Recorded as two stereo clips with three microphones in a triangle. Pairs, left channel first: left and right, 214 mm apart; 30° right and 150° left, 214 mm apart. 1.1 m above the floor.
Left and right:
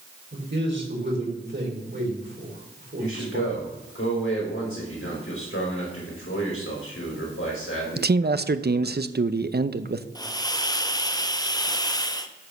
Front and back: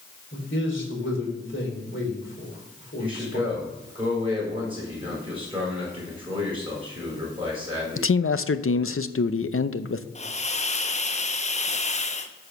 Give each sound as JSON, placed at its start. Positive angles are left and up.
{"t": 0.3, "sound": "a man speaking", "azimuth_deg": -55, "distance_m": 3.5}
{"t": 3.0, "sound": "a man speaking", "azimuth_deg": 85, "distance_m": 5.5}
{"t": 8.0, "sound": "a man speaking", "azimuth_deg": -45, "distance_m": 0.6}
{"t": 10.2, "sound": "a hiss", "azimuth_deg": 20, "distance_m": 0.6}